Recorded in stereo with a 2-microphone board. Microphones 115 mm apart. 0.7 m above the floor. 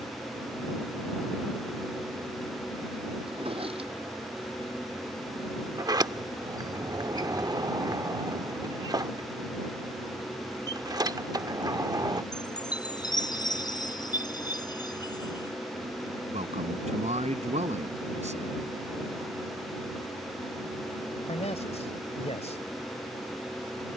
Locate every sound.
3.3 s a drawer: 55° right (ahead or behind)
5.8 s a sliding door: 35° right (ahead or behind)
12.3 s a chime: 35° left (ahead or behind)
16.3 s a man speaking: 80° right
21.3 s a man speaking: 70° left (ahead or behind)